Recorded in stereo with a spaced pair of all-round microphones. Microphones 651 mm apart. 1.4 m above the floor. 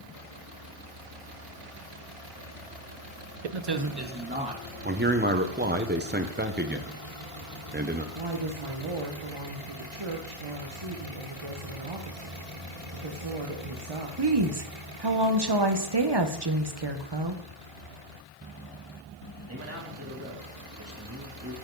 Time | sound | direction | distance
3.4 | a man speaking | 65° right (ahead or behind) | 0.6 m
4.8 | a man speaking | 15° right (ahead or behind) | 0.9 m
8.2 | a woman speaking | 50° right (ahead or behind) | 1.0 m
14.2 | a woman speaking | 40° right (ahead or behind) | 1.0 m
19.5 | a man speaking | 20° right (ahead or behind) | 3 m